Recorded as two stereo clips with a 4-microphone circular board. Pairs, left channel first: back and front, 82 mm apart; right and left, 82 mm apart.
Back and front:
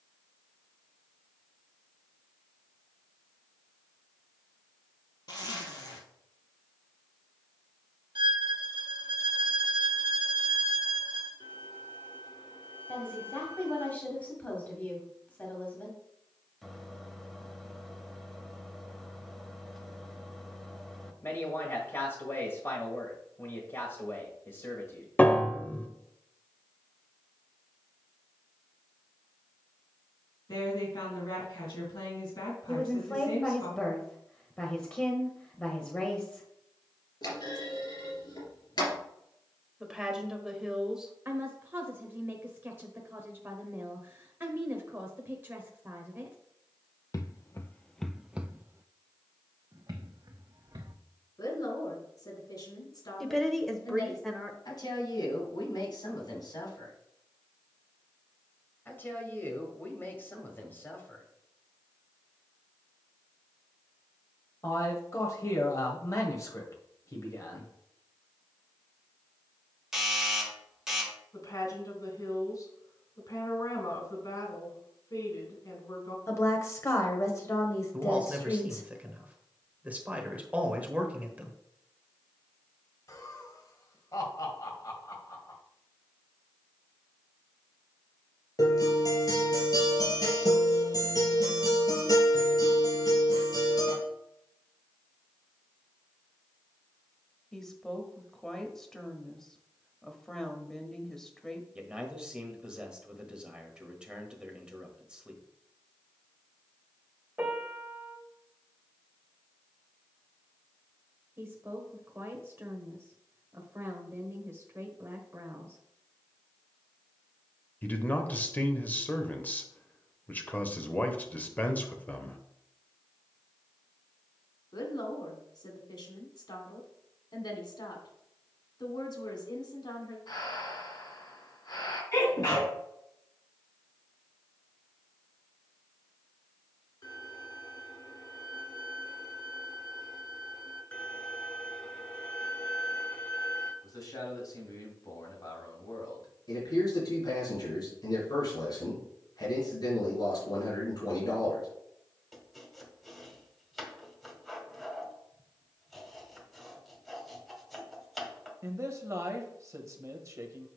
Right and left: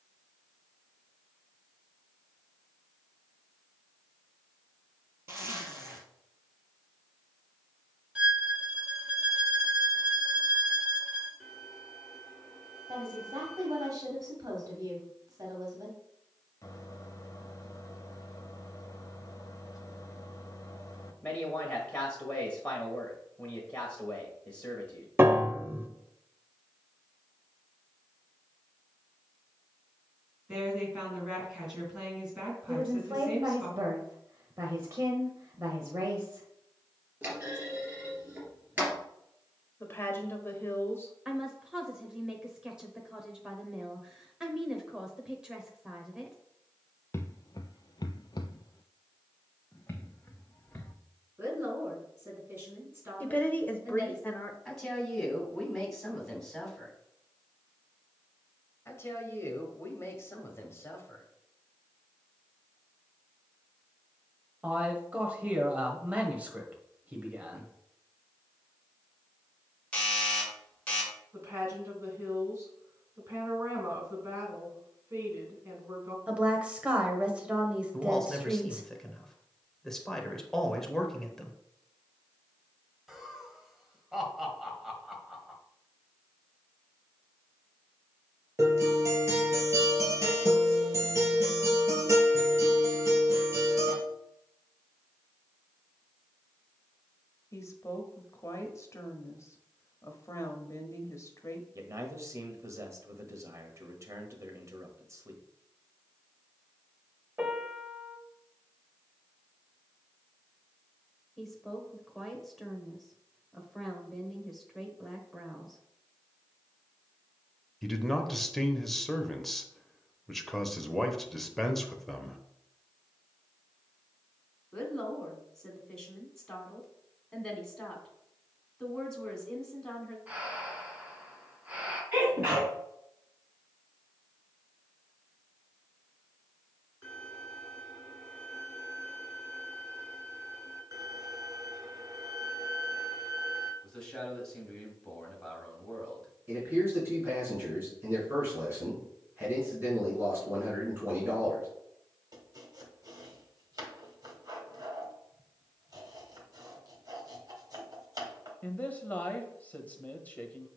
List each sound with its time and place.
5.3 s a zipper: 145° left, 2 m
8.2 s a violin: 15° left, 1.7 m
11.4 s a violin: 175° left, 3 m
12.9 s a woman speaking: 115° left, 1.7 m
16.6 s a microwave: 90° right, 1.1 m
21.2 s a man speaking: 150° right, 1.3 m
25.2 s a piano: 125° left, 0.7 m
30.5 s a woman speaking: 170° left, 3 m
32.7 s a woman speaking: 115° left, 1.2 m
37.2 s a clunk: 155° left, 3 m
39.8 s a woman speaking: 75° right, 1.5 m
41.2 s a woman speaking: 20° left, 0.9 m
47.1 s footsteps: 145° right, 0.6 m; by 51.0 s 25° right, 1.6 m
51.4 s a woman speaking: 155° left, 4 m
53.2 s a woman speaking: 100° right, 0.9 m
54.6 s a woman speaking: 175° right, 3 m
58.9 s a woman speaking: 130° right, 1.6 m
64.6 s a man speaking: 155° left, 1.3 m
69.9 s a doorbell: 70° right, 2 m
71.3 s a woman speaking: 145° left, 3 m
76.3 s a woman speaking: 155° left, 1.2 m
77.9 s a man speaking: 20° right, 1.3 m
83.1 s laughter: 175° left, 1.8 m
88.6 s a guitar: 145° left, 3 m
97.5 s a woman speaking: 100° right, 1.3 m
101.8 s a man speaking: 75° left, 1.4 m
107.4 s a piano: 45° left, 1.7 m
111.4 s a woman speaking: 5° right, 1.2 m
117.8 s a man speaking: 170° right, 0.9 m
124.7 s a woman speaking: 170° right, 2.5 m
130.3 s breathing: 160° left, 2 m
132.1 s a sneeze: 155° left, 3 m
137.0 s a violin: 165° right, 2 m
140.9 s a violin: 110° left, 1.0 m
143.8 s a man speaking: 170° right, 2.5 m
146.5 s a man speaking: 155° left, 4 m
152.3 s chopping: 90° left, 1.7 m
158.6 s a man speaking: 30° right, 1.3 m